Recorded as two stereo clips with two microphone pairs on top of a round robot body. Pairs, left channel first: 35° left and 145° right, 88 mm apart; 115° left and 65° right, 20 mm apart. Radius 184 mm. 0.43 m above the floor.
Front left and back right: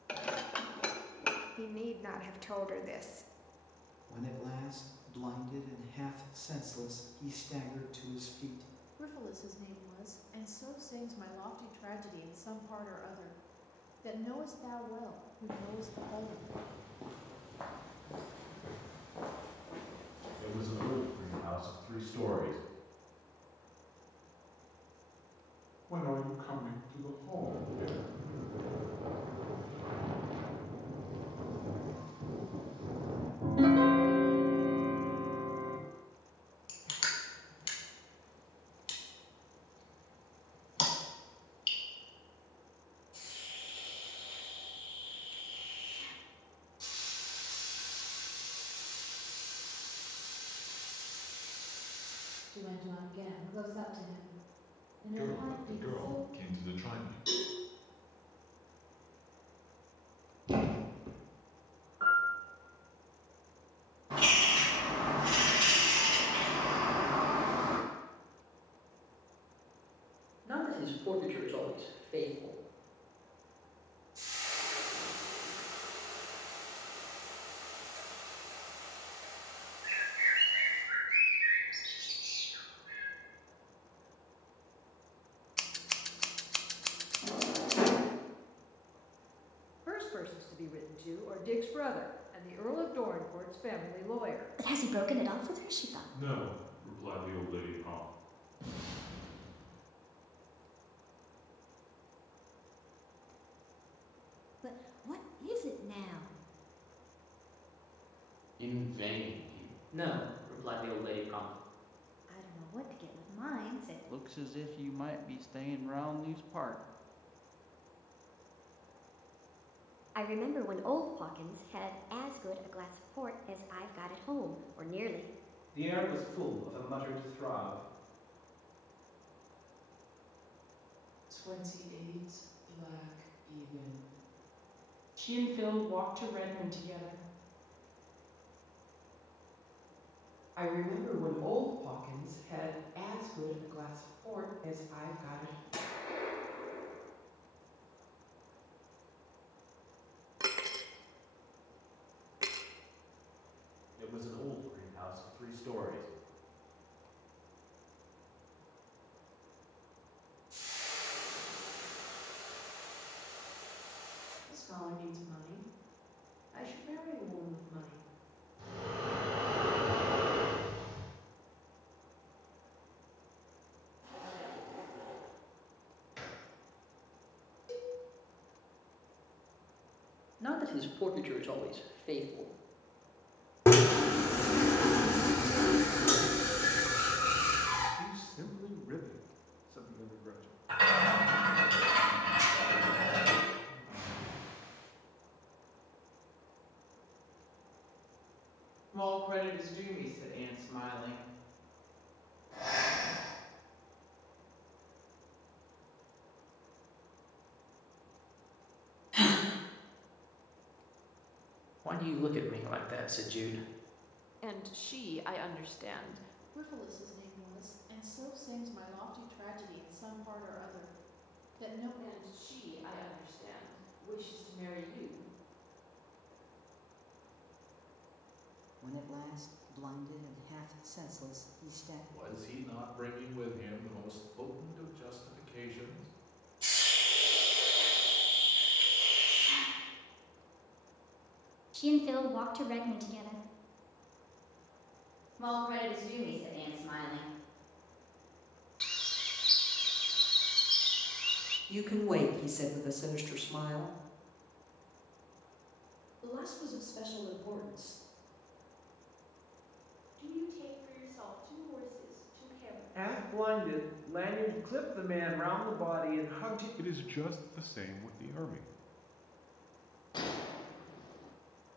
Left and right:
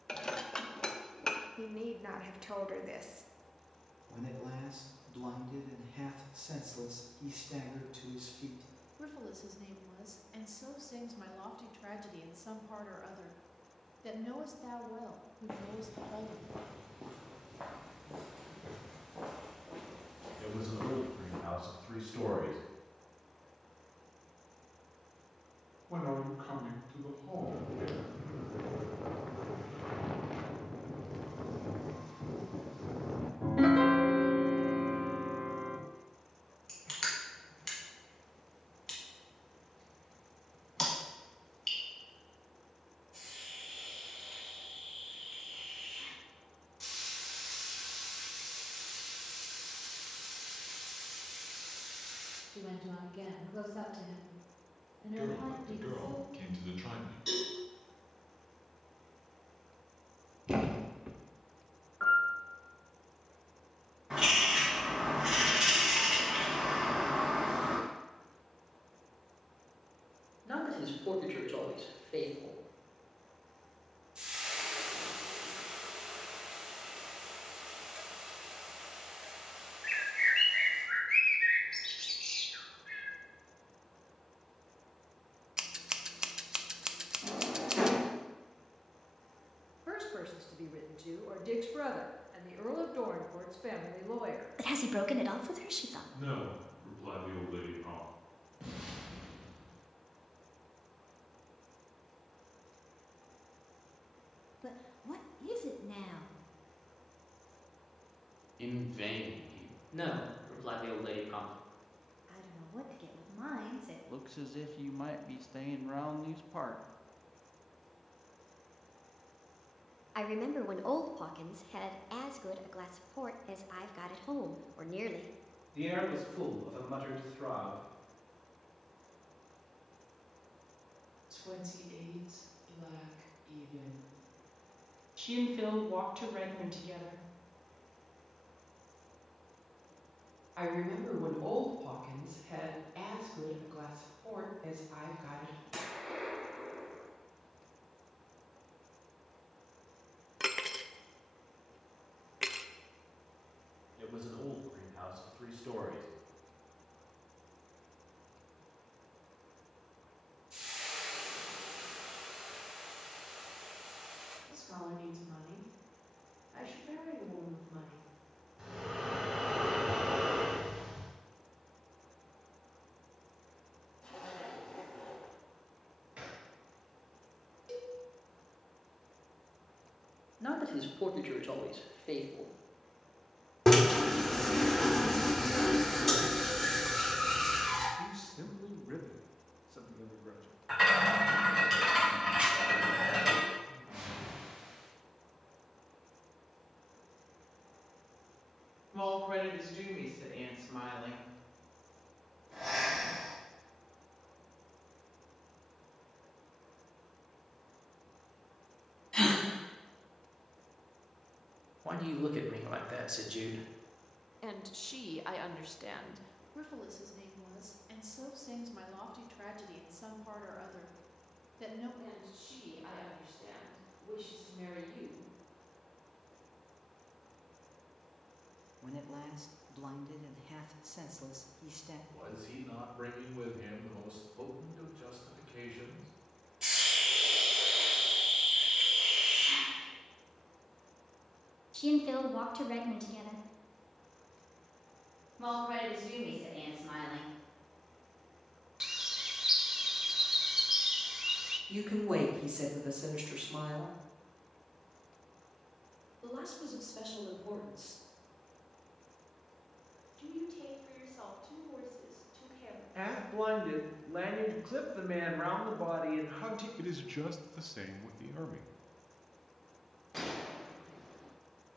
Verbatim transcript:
He need not have told her this. When at last, blinded and half senseless, he staggered to his feet. Rifilus his name was, and so sings my lofty tragedy in some part or other, that knowest thou well, who knowest the whole of it. It was an old greenhouse of three stories. When are you coming to the hall again? She went on again, close up to him, and her heart beat full. The girl came to the Trident. Not that his portraiture is always faithful. First persons to be written to are Dick's brother and the Earl of Dorincourt's family lawyer. But has he broken it off with her, she thought? No, replied the old lady promptly. But what is it now? In vain. No, replied the old lady promptly. I don't know what to get with mine, said... Looks as if you might be staying round these parts. I remember when old Hawkins had as good a glass of port as I've got at home, or nearly. The air was full of a muttered throb. Twenty-eight black even. She and Phil walked to Redmond together. I remember when old Hawkins had as good a glass of port as I've got at home. It was an old greenhouse of three stories. A scholar needs money. I should marry a woman with money. Not that his portraiture is always faithful. He's simply ripping, said the movie graduate. All credit is due me, said Anne, smiling. Why do you look at me like that, said Jude. And she, I understand. Rifilus his name was, and so sings my lofty tragedy in some part or other, that no... And she, I understand, wishes to marry you. When at last, blinded and half senseless, he staggered. Was he not bringing with him the most potent of justifications? She and Phil walked to Redmond together. All credit is due me, said Anne, smiling. You can wait, he said with a sinister smile. The last was of special importance. Do you take for yourself two horses, two camels? Half blinded, Lanyard clipped the man round the body and hugged him. It is just the same with the army.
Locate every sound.
0.1 s dishes clattering: 90° left, 0.7 m
1.6 s a woman speaking: 35° right, 0.9 m
4.1 s a man speaking: 40° right, 1.7 m
9.0 s a woman speaking: 40° left, 1.1 m
15.5 s footsteps: 145° right, 1.1 m; by 21.4 s 25° right, 3.5 m
20.4 s a man speaking: 115° right, 2.5 m
25.9 s a man speaking: 5° left, 2 m
27.4 s snoring: 160° right, 0.5 m
33.4 s a piano: 130° right, 0.7 m
36.7 s crushing: 30° left, 0.7 m
43.1 s a hiss: 20° left, 1.0 m
46.8 s frying: 25° left, 2.5 m
52.5 s a woman speaking: 165° right, 1.6 m
55.2 s a man speaking: 10° right, 1.5 m
57.3 s a cowbell: 5° left, 3 m
60.5 s a thud: 115° right, 0.6 m
62.0 s a piano: straight behind, 1.2 m
64.1 s a bird: 125° right, 1.8 m
70.5 s a man speaking: 145° left, 1.8 m
74.2 s frying: 105° right, 1.2 m
79.8 s a bird: 175° left, 0.5 m
85.6 s scissors: 25° right, 0.6 m
87.2 s a drawer: 25° right, 3 m
89.9 s a woman speaking: 5° right, 0.9 m
94.6 s a woman speaking: 130° right, 0.8 m
96.1 s a man speaking: 5° right, 3 m
98.6 s an explosion: 110° right, 1.8 m
104.6 s a woman speaking: 120° left, 0.9 m
108.6 s a man speaking: 160° right, 1.3 m
109.9 s a man speaking: 150° left, 1.8 m
112.3 s a woman speaking: 25° right, 0.9 m
114.1 s a man speaking: 110° left, 0.7 m
120.2 s a woman speaking: 145° left, 0.7 m
125.7 s a man speaking: 10° right, 3 m
131.3 s a woman speaking: 110° right, 1.7 m
135.2 s a woman speaking: 105° right, 1.6 m
140.6 s a woman speaking: 90° right, 2 m
145.7 s a gunshot: 25° left, 3 m
150.4 s cutlery clinking: 155° right, 0.6 m
154.0 s a man speaking: 100° right, 1.8 m
160.5 s frying: 110° right, 2.5 m
164.5 s a woman speaking: 45° right, 2.5 m
168.6 s breathing: 125° right, 1.1 m
174.0 s a zipper: 155° left, 0.7 m
176.2 s a gunshot: 60° right, 0.6 m
177.7 s a cowbell: straight ahead, 1.3 m
180.4 s a man speaking: 105° left, 1.1 m
183.7 s a drill: 55° left, 1.7 m
188.0 s a man speaking: 65° left, 1.1 m
190.7 s a rattle: 140° right, 1.4 m
192.4 s a zipper: 100° right, 0.8 m
193.7 s a whoosh: 90° right, 0.7 m
198.9 s a woman speaking: 25° left, 2 m
202.5 s breathing: 10° left, 3 m
209.1 s a gasp: 95° left, 1.8 m
211.8 s a man speaking: 20° right, 1.3 m
214.4 s a woman speaking: 65° left, 0.8 m
216.6 s a woman speaking: 140° right, 1.2 m
222.0 s a woman speaking: 5° right, 1.3 m
228.8 s a man speaking: 135° right, 0.8 m
232.1 s a man speaking: 55° right, 1.9 m
236.6 s a hiss: 125° right, 2 m
241.7 s a woman speaking: 110° left, 1.1 m
245.4 s a woman speaking: 5° left, 1.7 m
248.8 s a bird: 10° right, 0.7 m
251.7 s a woman speaking: 50° right, 1.6 m
256.2 s a woman speaking: 25° left, 2.5 m
260.2 s a woman speaking: 150° left, 1.8 m
262.9 s a woman speaking: 85° right, 1.3 m
266.8 s a man speaking: 15° left, 0.8 m
270.1 s a gunshot: 30° left, 0.7 m